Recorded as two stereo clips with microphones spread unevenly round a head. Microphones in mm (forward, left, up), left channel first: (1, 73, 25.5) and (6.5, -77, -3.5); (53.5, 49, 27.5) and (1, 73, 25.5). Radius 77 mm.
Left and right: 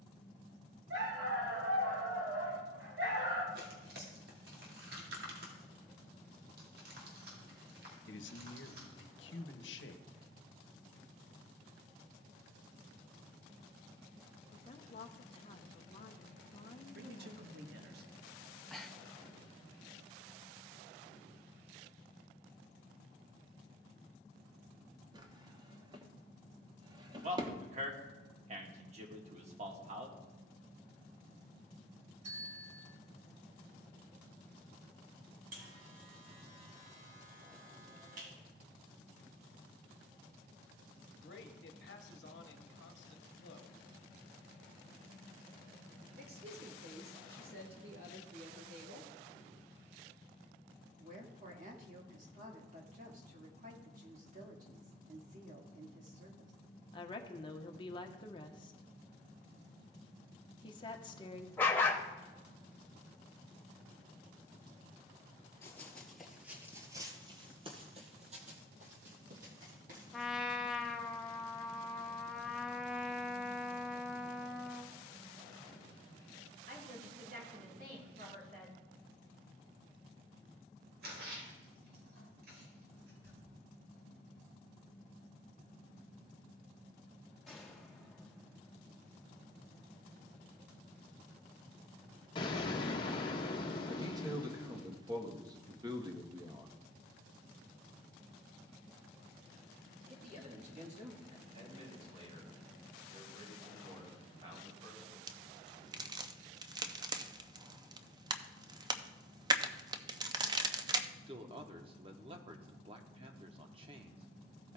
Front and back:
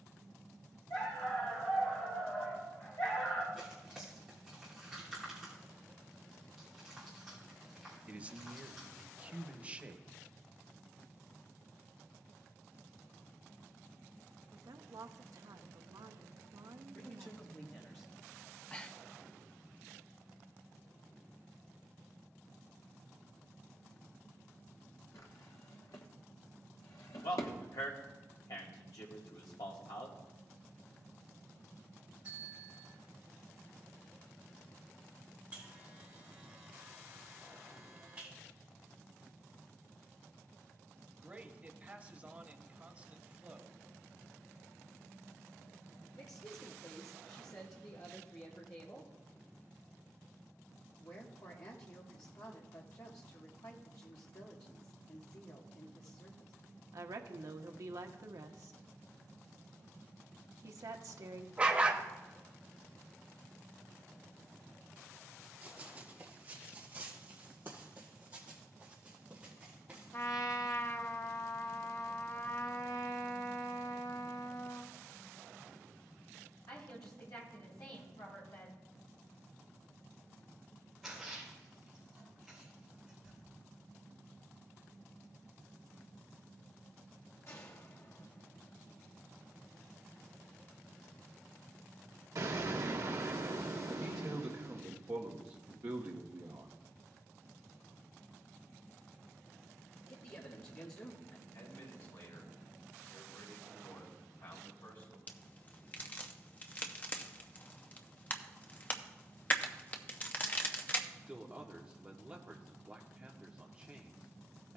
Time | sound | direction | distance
0.9 | a dog barking | 85° right | 2.5 m
3.5 | tearing paper | 110° right | 2.5 m
8.1 | a man speaking | 90° left | 1.0 m
14.5 | a woman speaking | 145° left | 0.8 m
16.9 | a man speaking | 90° right | 1.3 m
18.4 | breathing | 25° left | 0.5 m
25.1 | a drawer | 20° right | 1.0 m
27.2 | a man speaking | 45° right | 1.8 m
32.2 | a bell | 135° right | 2.5 m
35.5 | a buzzer | 125° right | 3 m
41.1 | a man speaking | 100° left | 1.1 m
46.2 | a woman speaking | 70° right | 3 m
51.0 | a woman speaking | 55° right | 2 m
56.9 | a woman speaking | 155° left | 1.1 m
61.6 | a dog barking | 120° left | 1.0 m
65.6 | running footsteps | 130° left | 1.3 m
70.1 | a trumpet | 5° left | 0.9 m
76.7 | a woman speaking | 65° right | 5 m
81.0 | a splash | 110° right | 3.5 m
87.5 | a gunshot | 10° left | 1.3 m
92.3 | an explosion | 155° left | 1.5 m
93.9 | a man speaking | 155° right | 1.1 m
100.1 | a man speaking | 40° right | 1.8 m
101.5 | a man speaking | 40° right | 4.5 m
105.3 | a crack | 70° right | 0.6 m
111.3 | a man speaking | 130° right | 1.1 m